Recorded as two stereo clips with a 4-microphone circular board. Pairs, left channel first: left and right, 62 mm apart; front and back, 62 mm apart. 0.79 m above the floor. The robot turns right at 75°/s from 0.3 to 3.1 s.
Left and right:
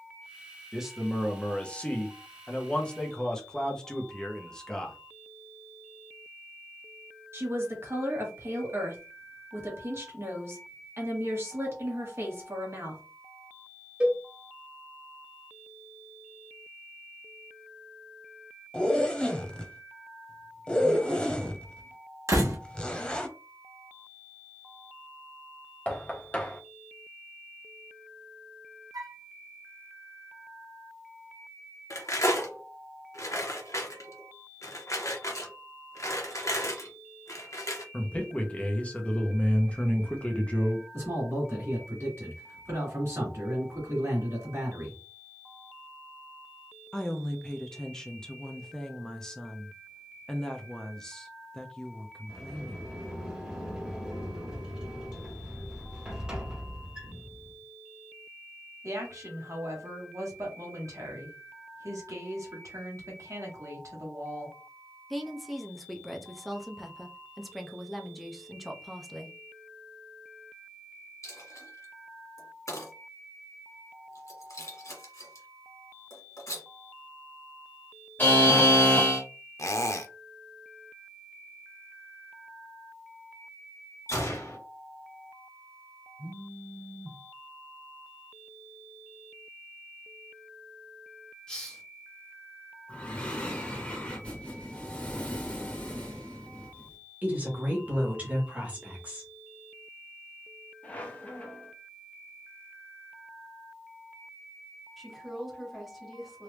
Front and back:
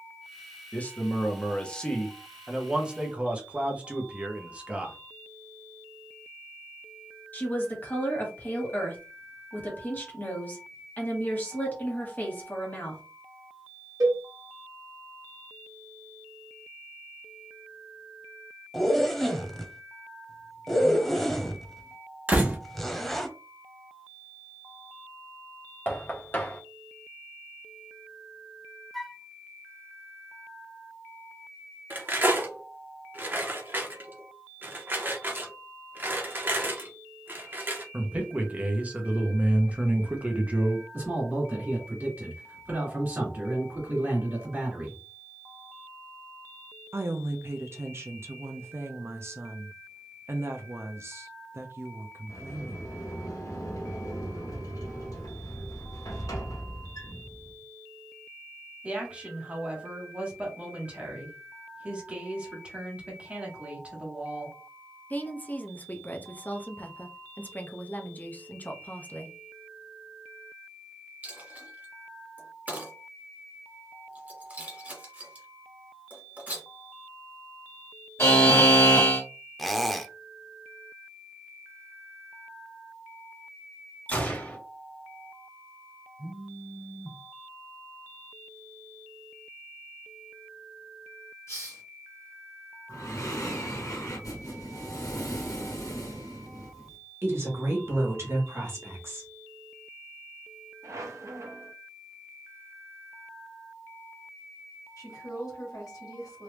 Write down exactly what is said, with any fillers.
This the Muramura see, and at once they caused clouds to appear in the sky. She was the color of pale earth, with a pinched nose and a mere slit in her face for a mouth. From Pickwick, eh? Said the little man, turning quickly to Joe. The small boat that he had predicted put out from Sumter and quickly landed at the battery. I only paid attention to one thing, my son, and that was that you were complaining. The action, however, was but momentary. His gaze returned mechanically to the wall. Clean and season the sweetbreads with salt and pepper, and sprinkle with lemon juice and chopped parsley. It is a great blow to their prospects. She curled her fastidious lip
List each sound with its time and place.
0.7 s a man speaking: 25° right, 0.8 m; by 5.0 s 150° left, 0.8 m
7.3 s a woman speaking: 55° right, 1.6 m
14.0 s a cowbell: 165° right, 0.9 m
18.7 s a zipper: 75° left, 0.6 m
22.3 s a door slam: 120° right, 1.1 m
25.9 s knocking: 35° left, 0.9 m
28.9 s a flute: 90° right, 0.6 m
31.9 s cutlery clinking: 120° left, 0.8 m
37.9 s a man speaking: 140° left, 0.8 m
40.9 s a man speaking: 135° right, 1.7 m
46.9 s a woman speaking: 165° left, 0.5 m
52.3 s a sliding door: 15° right, 1.2 m
58.8 s a woman speaking: 115° right, 1.6 m
65.1 s a woman speaking: 5° right, 0.6 m
71.2 s a dropped coin: 115° left, 1.6 m
78.2 s a buzzer: 35° left, 1.7 m
79.6 s a squeak: 85° left, 0.5 m
84.1 s a gunshot: 65° left, 2.0 m
86.2 s a phone buzzing: 30° left, 1.2 m
91.5 s a hiss: 15° left, 1.3 m
92.9 s breathing: 20° left, 1.0 m
97.2 s a woman speaking: 150° right, 1.4 m
100.8 s a squeak: 155° left, 0.9 m
105.0 s a woman speaking: straight ahead, 1.5 m